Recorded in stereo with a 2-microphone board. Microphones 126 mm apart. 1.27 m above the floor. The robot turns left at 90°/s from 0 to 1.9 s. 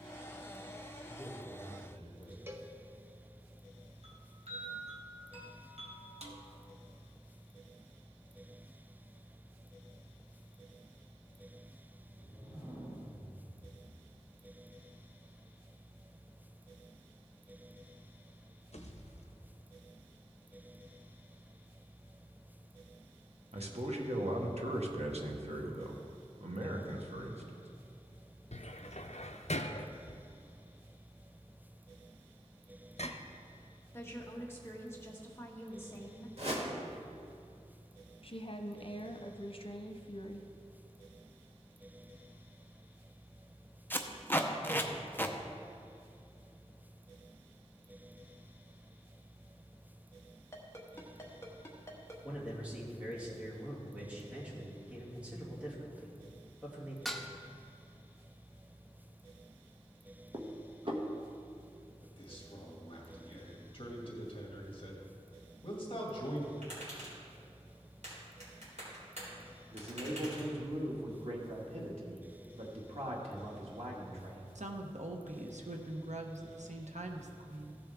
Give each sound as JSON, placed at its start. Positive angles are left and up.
{"t": 1.1, "sound": "a man speaking", "azimuth_deg": 15, "distance_m": 3.0}
{"t": 2.5, "sound": "a cowbell", "side_deg": -20, "distance_m": 0.8}
{"t": 4.0, "sound": "a chime", "side_deg": -60, "distance_m": 2.5}
{"t": 6.2, "sound": "a snare drum", "side_deg": -60, "distance_m": 1.2}
{"t": 12.0, "sound": "a whoosh", "side_deg": -35, "distance_m": 3.5}
{"t": 18.7, "sound": "a pop", "side_deg": 65, "distance_m": 0.9}
{"t": 23.5, "sound": "a man speaking", "side_deg": -65, "distance_m": 1.2}
{"t": 28.5, "sound": "a cupboard door", "side_deg": 70, "distance_m": 0.5}
{"t": 30.1, "sound": "knocking", "side_deg": 65, "distance_m": 0.7}
{"t": 33.9, "sound": "a woman speaking", "side_deg": 20, "distance_m": 1.7}
{"t": 36.4, "sound": "a whoosh", "side_deg": -60, "distance_m": 1.6}
{"t": 38.2, "sound": "a woman speaking", "side_deg": 50, "distance_m": 0.8}
{"t": 43.9, "sound": "tape being pulled", "side_deg": 15, "distance_m": 0.7}
{"t": 50.5, "sound": "a ringtone", "side_deg": 25, "distance_m": 1.4}
{"t": 52.2, "sound": "a man speaking", "side_deg": -10, "distance_m": 2.5}
{"t": 57.0, "sound": "dishes clattering", "side_deg": 0, "distance_m": 0.7}
{"t": 60.3, "sound": "dishes clattering", "side_deg": -45, "distance_m": 1.0}
{"t": 62.0, "sound": "a man speaking", "side_deg": 45, "distance_m": 2.0}
{"t": 66.6, "sound": "tapping", "side_deg": -75, "distance_m": 4.0}
{"t": 69.7, "sound": "a man speaking", "side_deg": -60, "distance_m": 1.8}
{"t": 74.5, "sound": "a woman speaking", "side_deg": -80, "distance_m": 0.8}